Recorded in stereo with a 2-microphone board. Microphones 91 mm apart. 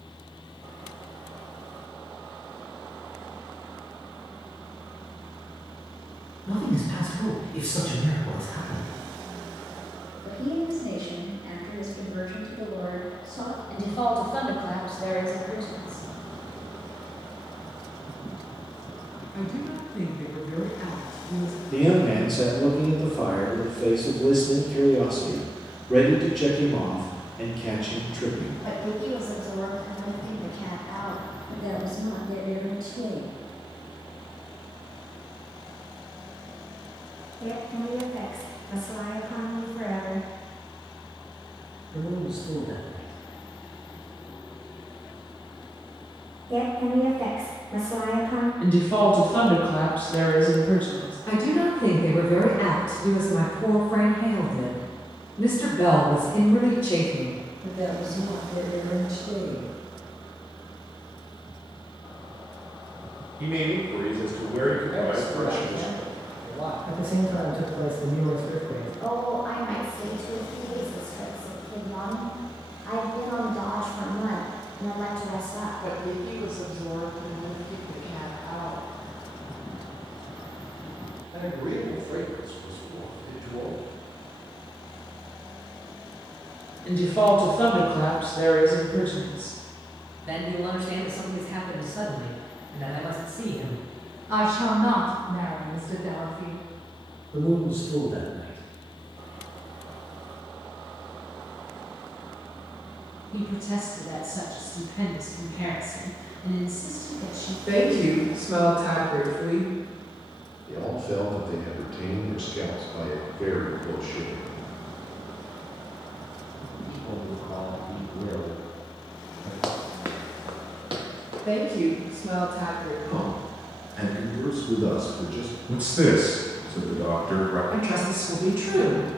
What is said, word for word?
Nothing is possible if such a miracle has happened. But he and his nation, after his conversion to the Lord, sought, and in fall to thunderclaps there is a Christmas. I do not think they were very apt. The young man sat looking at the fire with a face of listening curiosity, ready to check him off and catch him tripping. But Vicky was absorbed in lifting the cat out, but that was not yet every day. Yet only effects must lie upon me forever. The moon was full that night. Yet only effects must lie upon. In default of thunderclaps, there is impertinence. I do not think they were very apt to do as my poor friend Hale did. Mister Bell was inwardly chafing, but that was not their errand today. He made inquiries as to where he could buy furnishings. At the same time took place the numerous earthquakes. Oh, I might stay two or three days this trip, said Kid Lonnie. I've been on the dodge for a month, and I'd like to rest up. But Vicky was absorbed and wanted to keep the cat out. An agreeable fragrance was wafted to all. In default of thunderclaps, there is impertinence. Then you will understand that something has happened suddenly, and that I must see him. I shall not marry Mister Delafield. The moon was full that night. He protested at such a stupendous comparison and insisted that she... Thank you, smiled Todd gratefully. They all felt that they had retained their scalps by a very close shave. Thank you, smiled Todd gratefully. Oh. And converse with us for just... What's this? Said the doctor. I trust this will be true.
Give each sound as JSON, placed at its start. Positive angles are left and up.
{"t": 6.5, "sound": "a man speaking", "side_deg": 15, "distance_m": 1.4}
{"t": 10.2, "sound": "a woman speaking", "side_deg": -45, "distance_m": 1.6}
{"t": 13.7, "sound": "a woman speaking", "side_deg": 10, "distance_m": 1.3}
{"t": 19.3, "sound": "a woman speaking", "side_deg": 5, "distance_m": 1.1}
{"t": 21.7, "sound": "a man speaking", "side_deg": 5, "distance_m": 1.7}
{"t": 28.6, "sound": "a woman speaking", "side_deg": 30, "distance_m": 1.4}
{"t": 31.5, "sound": "a woman speaking", "side_deg": -45, "distance_m": 1.5}
{"t": 37.4, "sound": "a woman speaking", "side_deg": 0, "distance_m": 1.4}
{"t": 41.9, "sound": "a man speaking", "side_deg": -10, "distance_m": 1.4}
{"t": 46.5, "sound": "a woman speaking", "side_deg": 10, "distance_m": 1.7}
{"t": 48.6, "sound": "a woman speaking", "side_deg": 15, "distance_m": 1.1}
{"t": 51.3, "sound": "a woman speaking", "side_deg": 30, "distance_m": 1.2}
{"t": 57.6, "sound": "a woman speaking", "side_deg": -45, "distance_m": 1.9}
{"t": 63.4, "sound": "a man speaking", "side_deg": -25, "distance_m": 1.3}
{"t": 64.9, "sound": "a man speaking", "side_deg": -15, "distance_m": 1.3}
{"t": 66.9, "sound": "a man speaking", "side_deg": -20, "distance_m": 1.2}
{"t": 69.0, "sound": "a woman speaking", "side_deg": 15, "distance_m": 1.3}
{"t": 75.8, "sound": "a woman speaking", "side_deg": 25, "distance_m": 1.7}
{"t": 81.3, "sound": "a man speaking", "side_deg": -50, "distance_m": 1.9}
{"t": 86.8, "sound": "a woman speaking", "side_deg": 20, "distance_m": 1.2}
{"t": 90.2, "sound": "a man speaking", "side_deg": -25, "distance_m": 1.5}
{"t": 94.3, "sound": "a woman speaking", "side_deg": -30, "distance_m": 1.2}
{"t": 97.3, "sound": "a man speaking", "side_deg": 25, "distance_m": 1.3}
{"t": 103.3, "sound": "a woman speaking", "side_deg": 30, "distance_m": 1.6}
{"t": 107.7, "sound": "a woman speaking", "side_deg": -15, "distance_m": 1.3}
{"t": 110.7, "sound": "a man speaking", "side_deg": 5, "distance_m": 1.8}
{"t": 116.7, "sound": "a man speaking", "side_deg": 35, "distance_m": 1.4}
{"t": 119.6, "sound": "running footsteps", "side_deg": 5, "distance_m": 0.6}
{"t": 121.5, "sound": "a woman speaking", "side_deg": -25, "distance_m": 1.4}
{"t": 123.0, "sound": "a man speaking", "side_deg": 0, "distance_m": 1.3}
{"t": 125.7, "sound": "a man speaking", "side_deg": -15, "distance_m": 1.1}
{"t": 127.7, "sound": "a woman speaking", "side_deg": -30, "distance_m": 1.5}